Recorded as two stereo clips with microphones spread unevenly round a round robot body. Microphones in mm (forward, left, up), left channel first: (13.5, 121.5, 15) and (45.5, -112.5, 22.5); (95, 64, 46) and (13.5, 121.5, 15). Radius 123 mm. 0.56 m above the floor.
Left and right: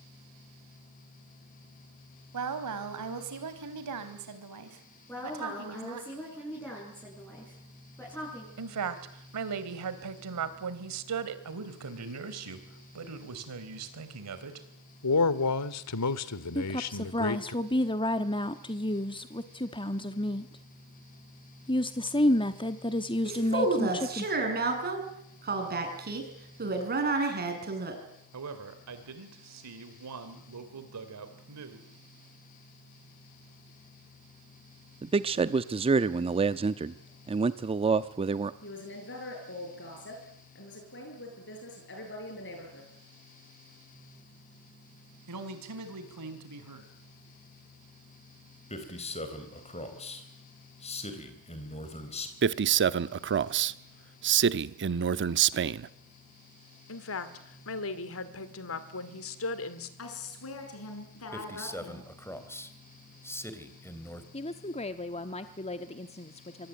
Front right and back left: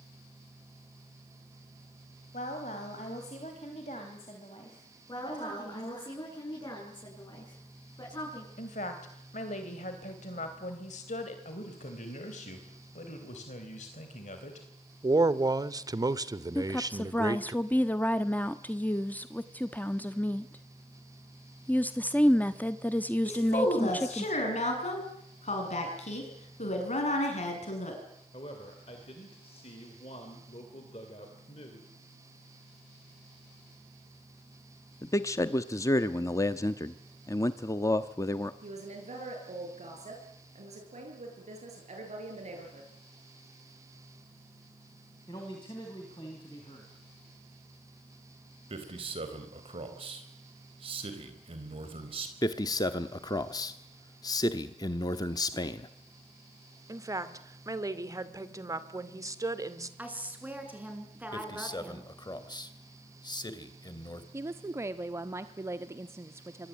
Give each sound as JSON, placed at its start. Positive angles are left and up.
{"t": 2.3, "sound": "a woman speaking", "azimuth_deg": -75, "distance_m": 4.0}
{"t": 5.1, "sound": "a woman speaking", "azimuth_deg": 15, "distance_m": 8.5}
{"t": 8.6, "sound": "a woman speaking", "azimuth_deg": -75, "distance_m": 2.5}
{"t": 11.4, "sound": "a man speaking", "azimuth_deg": -65, "distance_m": 4.0}
{"t": 15.0, "sound": "a man speaking", "azimuth_deg": 100, "distance_m": 1.5}
{"t": 16.6, "sound": "a woman speaking", "azimuth_deg": 55, "distance_m": 1.1}
{"t": 23.2, "sound": "a woman speaking", "azimuth_deg": -30, "distance_m": 7.0}
{"t": 28.3, "sound": "a man speaking", "azimuth_deg": -90, "distance_m": 3.0}
{"t": 35.0, "sound": "a man speaking", "azimuth_deg": -95, "distance_m": 0.7}
{"t": 38.6, "sound": "a woman speaking", "azimuth_deg": 145, "distance_m": 9.0}
{"t": 45.3, "sound": "a man speaking", "azimuth_deg": -105, "distance_m": 4.0}
{"t": 48.7, "sound": "a man speaking", "azimuth_deg": 165, "distance_m": 3.5}
{"t": 52.4, "sound": "a man speaking", "azimuth_deg": -100, "distance_m": 0.9}
{"t": 56.9, "sound": "a woman speaking", "azimuth_deg": 105, "distance_m": 2.0}
{"t": 60.0, "sound": "a woman speaking", "azimuth_deg": 70, "distance_m": 6.0}
{"t": 61.3, "sound": "a man speaking", "azimuth_deg": 20, "distance_m": 3.0}
{"t": 64.3, "sound": "a woman speaking", "azimuth_deg": 145, "distance_m": 0.9}